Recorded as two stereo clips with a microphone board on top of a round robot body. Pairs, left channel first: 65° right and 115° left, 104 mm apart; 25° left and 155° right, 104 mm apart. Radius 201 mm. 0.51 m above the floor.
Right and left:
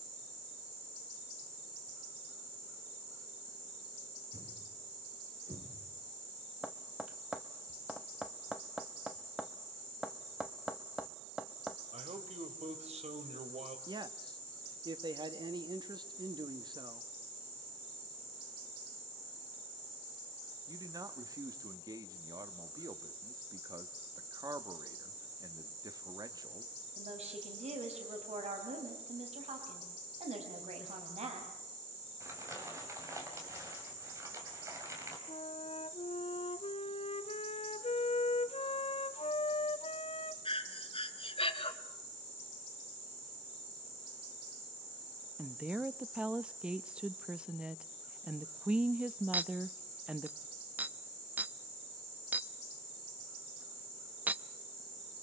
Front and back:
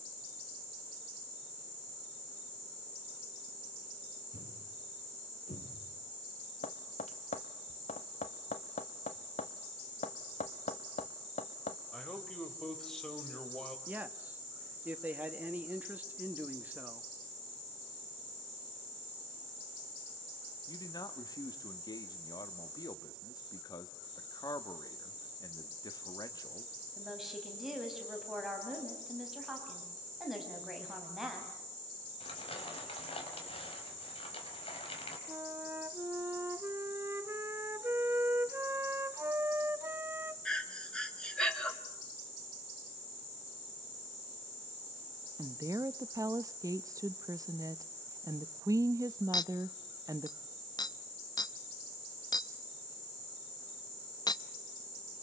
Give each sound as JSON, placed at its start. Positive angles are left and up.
{"t": 4.3, "sound": "a thud", "azimuth_deg": 55, "distance_m": 3.5}
{"t": 6.6, "sound": "tapping", "azimuth_deg": 30, "distance_m": 0.5}
{"t": 11.9, "sound": "a man speaking", "azimuth_deg": 110, "distance_m": 3.0}
{"t": 13.9, "sound": "a man speaking", "azimuth_deg": 135, "distance_m": 1.4}
{"t": 20.7, "sound": "a man speaking", "azimuth_deg": 65, "distance_m": 1.5}
{"t": 27.0, "sound": "a woman speaking", "azimuth_deg": 115, "distance_m": 4.5}
{"t": 32.2, "sound": "crumpling", "azimuth_deg": 50, "distance_m": 5.0}
{"t": 35.3, "sound": "a flute", "azimuth_deg": -90, "distance_m": 0.7}
{"t": 40.5, "sound": "breathing", "azimuth_deg": -60, "distance_m": 2.0}
{"t": 45.4, "sound": "a woman speaking", "azimuth_deg": -175, "distance_m": 0.7}
{"t": 49.3, "sound": "a clink", "azimuth_deg": 45, "distance_m": 0.8}